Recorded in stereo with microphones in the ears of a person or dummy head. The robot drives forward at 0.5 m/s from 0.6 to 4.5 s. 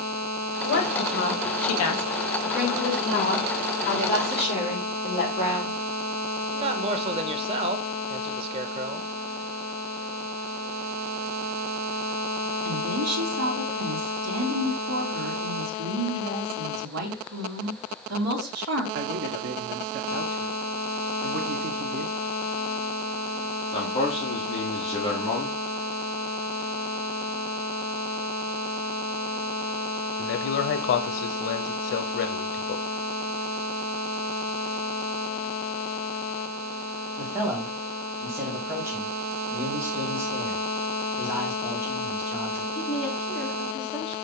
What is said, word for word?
What, Papa? She asked. Drink to the tower, have a glass of sherry, and let brown. Not more so than yourself, answered the Scarecrow. And then she saw the Prince standing before her in his green dress and his white plume, the most charming. I waited a bit and then stepped out to him. And what do you think he did? A person whose name is Gillermont. The nebular hypothesis lends itself readily to both. The fellow, instead of approaching, merely stood and stared, his eyes bulging and his jaw drooping. It may appear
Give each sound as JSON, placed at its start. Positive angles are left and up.
{"t": 0.6, "sound": "a woman speaking", "side_deg": 60, "distance_m": 1.5}
{"t": 2.5, "sound": "a woman speaking", "side_deg": 50, "distance_m": 2.5}
{"t": 6.5, "sound": "a man speaking", "side_deg": -35, "distance_m": 0.9}
{"t": 12.6, "sound": "a woman speaking", "side_deg": -55, "distance_m": 2.5}
{"t": 18.9, "sound": "a man speaking", "side_deg": -60, "distance_m": 0.9}
{"t": 23.7, "sound": "a man speaking", "side_deg": 35, "distance_m": 1.2}
{"t": 30.2, "sound": "a man speaking", "side_deg": 60, "distance_m": 0.7}
{"t": 37.2, "sound": "a man speaking", "side_deg": -10, "distance_m": 2.5}
{"t": 42.8, "sound": "a woman speaking", "side_deg": 30, "distance_m": 4.0}